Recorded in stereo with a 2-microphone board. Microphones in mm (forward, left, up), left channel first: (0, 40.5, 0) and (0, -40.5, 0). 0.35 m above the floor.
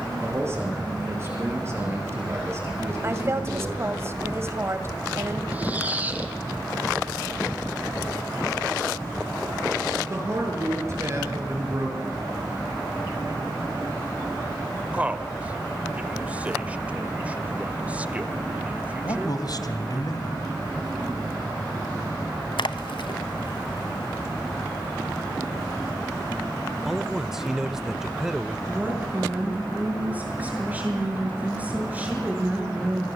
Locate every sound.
0.2 s a man speaking: 35° right (ahead or behind), 7.5 m
3.0 s a woman speaking: 35° right (ahead or behind), 2 m
5.5 s a squeak: 20° right (ahead or behind), 1.8 m
10.0 s a man speaking: 35° right (ahead or behind), 6.5 m
14.9 s a man speaking: 15° right (ahead or behind), 1.1 m
19.0 s a man speaking: 55° left (ahead or behind), 2 m
22.6 s a splash: 80° left, 0.9 m
26.9 s a man speaking: 5° right (ahead or behind), 0.9 m
28.7 s a woman speaking: 20° right (ahead or behind), 7 m